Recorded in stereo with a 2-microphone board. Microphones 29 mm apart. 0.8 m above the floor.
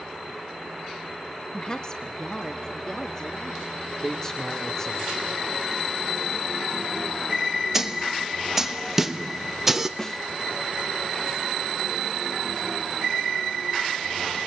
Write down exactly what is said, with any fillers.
Perhaps backyards. Backyards, right? Kate smiled at Sam.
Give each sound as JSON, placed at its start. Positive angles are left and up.
{"t": 1.5, "sound": "a woman speaking", "side_deg": 30, "distance_m": 1.1}
{"t": 4.0, "sound": "a man speaking", "side_deg": -5, "distance_m": 1.9}
{"t": 7.7, "sound": "a snare drum", "side_deg": -15, "distance_m": 1.1}
{"t": 10.0, "sound": "a snare drum", "side_deg": 15, "distance_m": 0.7}